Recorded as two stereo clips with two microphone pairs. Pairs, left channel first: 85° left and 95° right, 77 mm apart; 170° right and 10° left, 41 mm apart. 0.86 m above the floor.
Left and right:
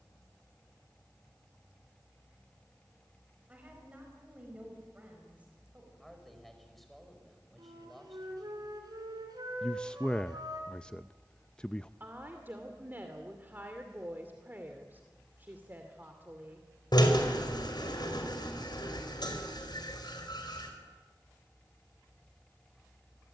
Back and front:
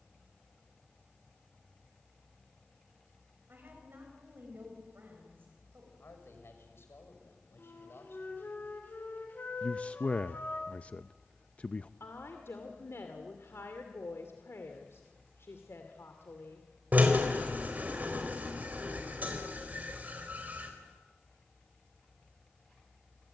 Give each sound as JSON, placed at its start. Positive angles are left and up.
{"t": 3.5, "sound": "a woman speaking", "azimuth_deg": -25, "distance_m": 5.5}
{"t": 6.0, "sound": "a man speaking", "azimuth_deg": 170, "distance_m": 5.0}
{"t": 7.6, "sound": "a flute", "azimuth_deg": -130, "distance_m": 5.0}
{"t": 9.6, "sound": "a man speaking", "azimuth_deg": 155, "distance_m": 0.5}
{"t": 12.0, "sound": "a woman speaking", "azimuth_deg": -160, "distance_m": 2.5}
{"t": 16.9, "sound": "a drill", "azimuth_deg": 60, "distance_m": 5.0}